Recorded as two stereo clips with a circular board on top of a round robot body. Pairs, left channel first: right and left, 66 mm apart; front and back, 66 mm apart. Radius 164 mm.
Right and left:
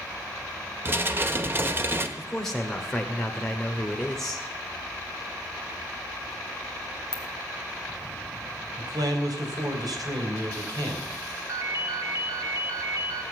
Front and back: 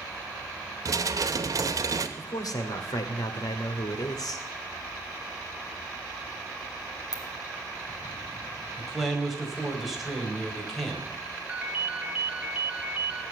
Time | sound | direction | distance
0.8 | dishes clattering | 145° left | 1.3 m
2.2 | a man speaking | 5° right | 2 m
7.1 | a ringtone | 15° right | 2 m
8.8 | a man speaking | 95° left | 4 m
11.5 | a ringtone | 115° left | 1.7 m